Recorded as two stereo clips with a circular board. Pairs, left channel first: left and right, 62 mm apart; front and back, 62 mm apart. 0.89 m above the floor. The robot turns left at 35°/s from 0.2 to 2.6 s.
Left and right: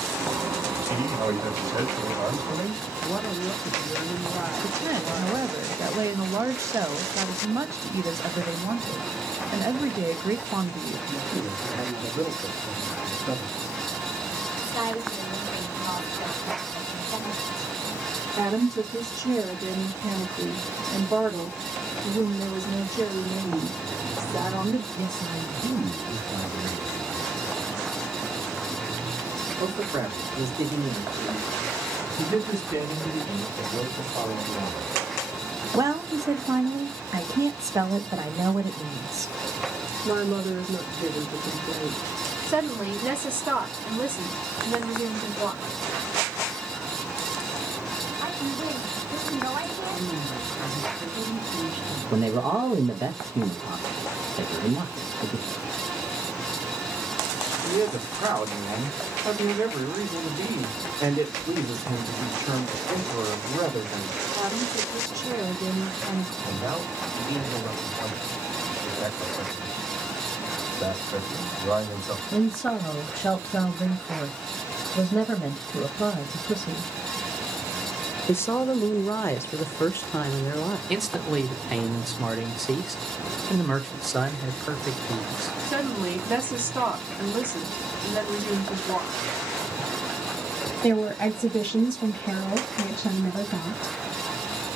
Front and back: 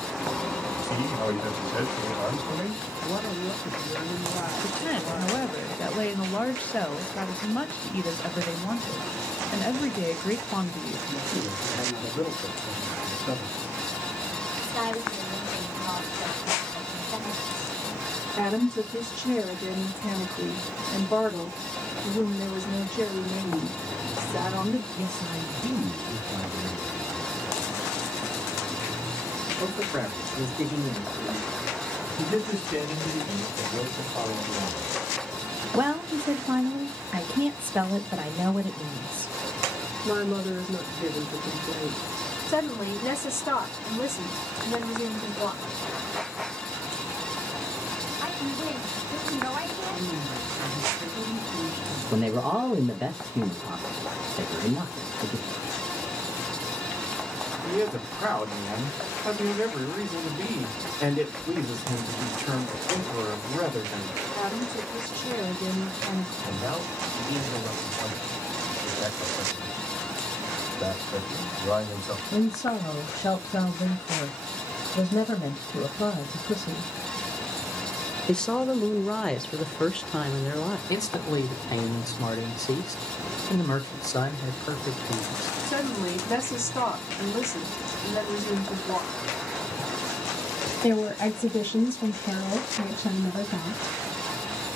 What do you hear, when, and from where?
0.7 s a man speaking: 25° right, 3 m; by 2.8 s 90° right, 3 m
3.0 s a woman speaking: 5° left, 1.0 m
4.6 s a woman speaking: 60° right, 0.6 m
11.1 s a man speaking: 65° right, 1.7 m
14.6 s a woman speaking: 75° right, 3 m
18.4 s a woman speaking: 95° right, 2.5 m
24.9 s a man speaking: 135° right, 1.6 m
29.6 s a man speaking: 120° right, 2.5 m
32.2 s a man speaking: 110° right, 3 m
35.7 s a woman speaking: 120° right, 0.9 m
40.0 s a woman speaking: 110° right, 0.9 m
42.5 s a woman speaking: 35° right, 1.4 m
48.2 s a woman speaking: 115° right, 3 m
49.9 s a woman speaking: 150° right, 0.9 m
52.1 s a man speaking: 105° right, 0.7 m
57.6 s a man speaking: 95° right, 2.5 m
64.3 s a woman speaking: 55° right, 1.6 m
66.4 s a man speaking: 55° right, 1.9 m
72.3 s a woman speaking: 20° left, 1.0 m
78.3 s a woman speaking: 70° left, 0.6 m
80.9 s a man speaking: straight ahead, 0.8 m
85.7 s a woman speaking: 35° right, 1.4 m
90.8 s a woman speaking: 35° left, 0.9 m